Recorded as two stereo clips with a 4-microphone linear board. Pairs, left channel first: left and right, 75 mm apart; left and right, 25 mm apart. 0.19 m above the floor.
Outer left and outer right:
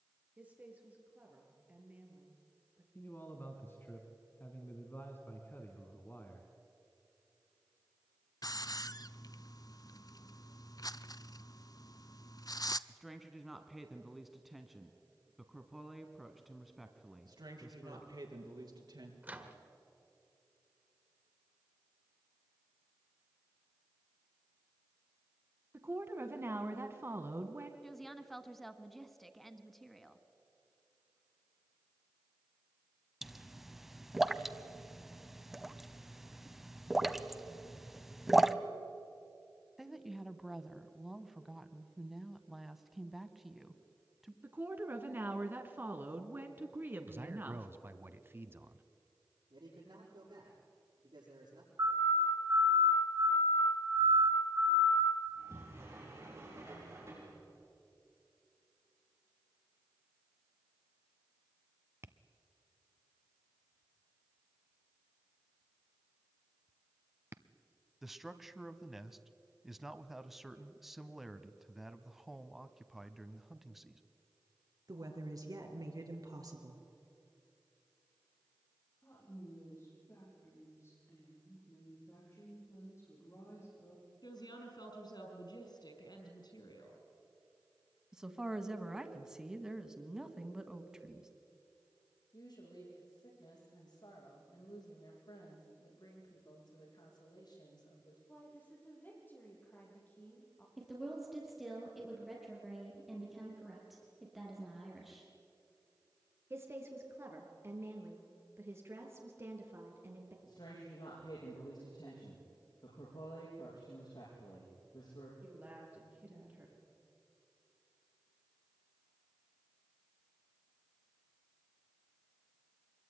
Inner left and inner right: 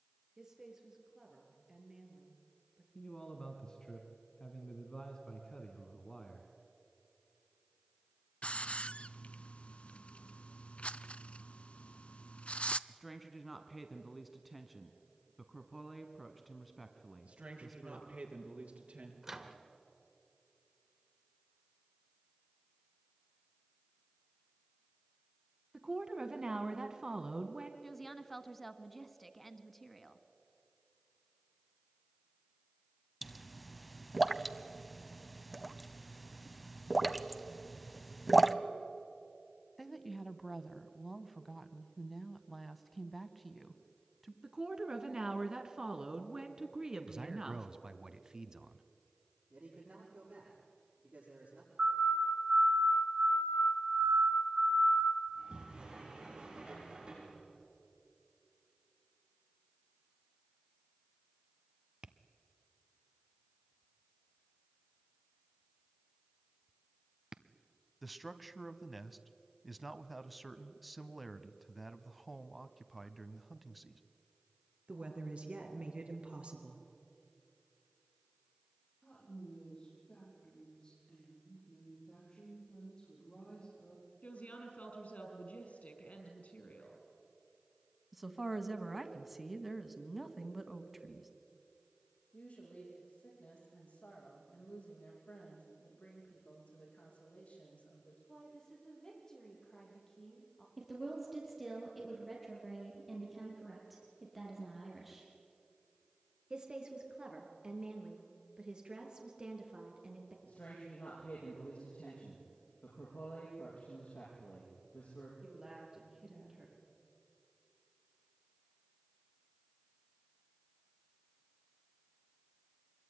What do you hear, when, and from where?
0.4 s a woman speaking: 20° right (ahead or behind), 5 m
3.0 s a man speaking: 30° left (ahead or behind), 2 m
8.4 s a hiss: 55° left (ahead or behind), 0.5 m
12.9 s a woman speaking: centre (ahead or behind), 1.3 m
17.2 s a woman speaking: 70° right (ahead or behind), 4 m
19.2 s a microwave: 20° right (ahead or behind), 2 m
25.7 s a woman speaking: 30° right (ahead or behind), 1.4 m
27.8 s a woman speaking: centre (ahead or behind), 1.5 m
33.2 s a pop: 5° right (ahead or behind), 0.9 m
39.8 s a woman speaking: centre (ahead or behind), 1.4 m
44.4 s a woman speaking: 25° right (ahead or behind), 2.0 m
47.1 s a man speaking: 30° right (ahead or behind), 1.1 m
49.5 s a man speaking: 80° right, 6.5 m
51.8 s a siren: 40° right (ahead or behind), 6 m; by 55.1 s 15° right (ahead or behind), 6 m
55.3 s a sliding door: 40° right (ahead or behind), 9 m
62.0 s tapping: 35° right (ahead or behind), 0.8 m
68.0 s a man speaking: 5° right (ahead or behind), 1.0 m
74.9 s a woman speaking: 55° right (ahead or behind), 4 m
79.0 s a woman speaking: 35° left (ahead or behind), 9 m
84.2 s a woman speaking: 65° left (ahead or behind), 5.5 m
88.1 s a woman speaking: 10° right (ahead or behind), 1.6 m
92.3 s a woman speaking: 70° left (ahead or behind), 10 m
98.3 s a woman speaking: 25° left (ahead or behind), 7.5 m
100.8 s a woman speaking: centre (ahead or behind), 4.5 m
106.5 s a woman speaking: 35° right (ahead or behind), 4.5 m
110.5 s a woman speaking: 75° left (ahead or behind), 6 m
115.4 s a woman speaking: 20° right (ahead or behind), 7 m